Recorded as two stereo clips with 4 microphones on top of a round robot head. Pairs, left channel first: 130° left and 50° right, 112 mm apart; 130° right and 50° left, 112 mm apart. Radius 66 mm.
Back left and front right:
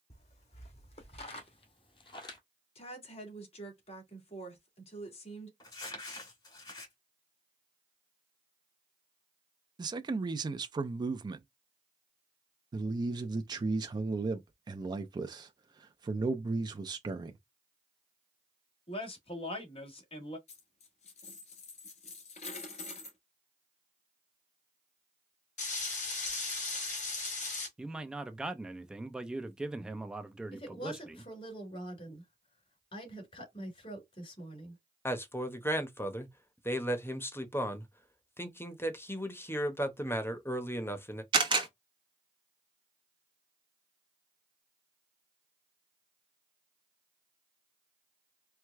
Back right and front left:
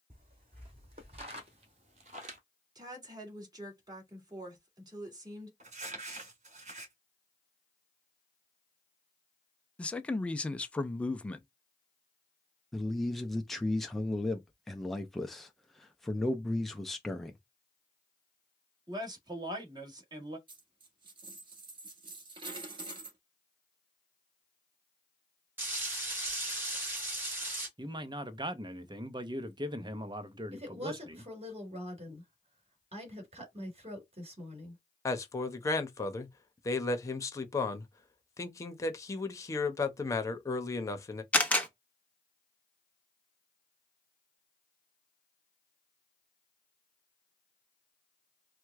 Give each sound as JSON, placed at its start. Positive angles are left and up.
{"t": 0.1, "sound": "footsteps", "azimuth_deg": 95, "distance_m": 2.5}
{"t": 2.8, "sound": "a woman speaking", "azimuth_deg": 105, "distance_m": 2.0}
{"t": 5.6, "sound": "crumpling", "azimuth_deg": 75, "distance_m": 2.0}
{"t": 9.8, "sound": "a man speaking", "azimuth_deg": -55, "distance_m": 0.5}
{"t": 12.7, "sound": "a man speaking", "azimuth_deg": -40, "distance_m": 0.6}
{"t": 18.9, "sound": "a man speaking", "azimuth_deg": 100, "distance_m": 1.5}
{"t": 20.5, "sound": "a dropped coin", "azimuth_deg": 100, "distance_m": 1.5}
{"t": 25.6, "sound": "frying", "azimuth_deg": 125, "distance_m": 2.5}
{"t": 27.8, "sound": "a man speaking", "azimuth_deg": 30, "distance_m": 0.6}
{"t": 30.5, "sound": "a woman speaking", "azimuth_deg": 90, "distance_m": 3.0}
{"t": 35.0, "sound": "a man speaking", "azimuth_deg": -175, "distance_m": 0.9}
{"t": 41.3, "sound": "a camera shutter", "azimuth_deg": -55, "distance_m": 1.1}